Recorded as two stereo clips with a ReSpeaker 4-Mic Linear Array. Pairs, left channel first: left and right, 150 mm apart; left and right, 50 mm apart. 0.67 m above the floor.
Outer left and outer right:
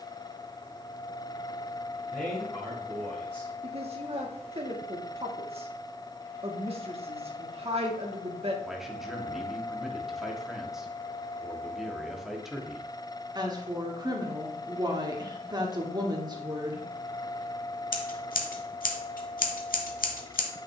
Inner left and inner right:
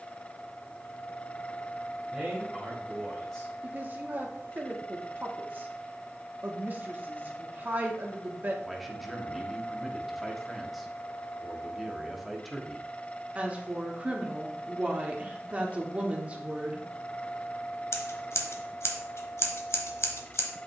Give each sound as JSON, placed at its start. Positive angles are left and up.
{"t": 2.0, "sound": "a man speaking", "side_deg": -10, "distance_m": 3.0}
{"t": 3.6, "sound": "a woman speaking", "side_deg": -40, "distance_m": 1.4}
{"t": 8.6, "sound": "a man speaking", "side_deg": -5, "distance_m": 1.2}
{"t": 13.3, "sound": "a woman speaking", "side_deg": -25, "distance_m": 1.2}
{"t": 17.9, "sound": "scissors", "side_deg": 65, "distance_m": 0.9}